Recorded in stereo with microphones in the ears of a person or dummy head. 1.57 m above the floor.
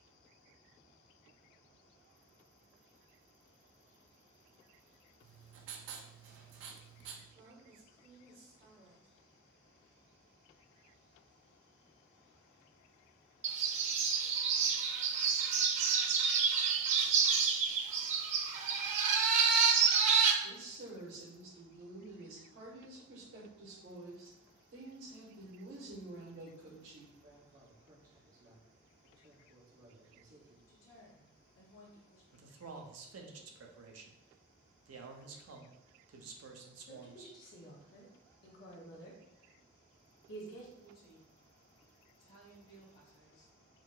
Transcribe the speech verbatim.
Boys, things have been whizzing around Okochee. The thrall has finished its preparation. The hour has come to disperse its swarms. Don't you need to see often? Inquired Mother. He is getting into Italian meal platters,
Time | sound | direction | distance
5.2 | writing | 70° right (ahead or behind) | 0.6 m
7.3 | a woman speaking | 45° right (ahead or behind) | 1.0 m
13.4 | a bird | 45° right (ahead or behind) | 0.7 m
20.4 | a woman speaking | 80° right | 2.0 m
27.2 | a woman speaking | 70° right (ahead or behind) | 1.3 m
30.7 | a woman speaking | 90° left | 1.0 m
32.3 | a man speaking | 75° right (ahead or behind) | 0.7 m
36.9 | a woman speaking | 50° left (ahead or behind) | 0.7 m
40.8 | a woman speaking | 50° left (ahead or behind) | 1.5 m